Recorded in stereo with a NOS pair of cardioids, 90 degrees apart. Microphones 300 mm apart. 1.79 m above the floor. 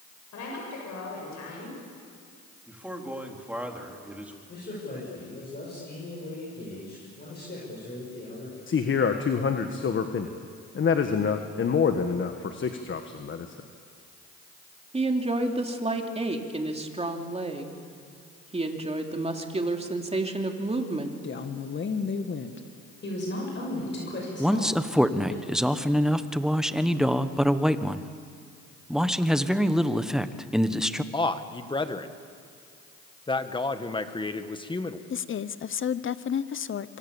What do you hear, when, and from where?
0.3 s a woman speaking: 70° left, 8 m
2.7 s a man speaking: 5° right, 4 m
4.5 s a man speaking: 35° left, 8 m
8.7 s a man speaking: 40° left, 1.6 m
14.9 s a woman speaking: 20° right, 3 m
21.2 s a woman speaking: 40° left, 1.8 m
23.0 s a woman speaking: 40° left, 7 m
24.4 s a man speaking: straight ahead, 1.4 m
31.1 s a man speaking: 15° left, 1.8 m
35.1 s a woman speaking: 40° left, 1.0 m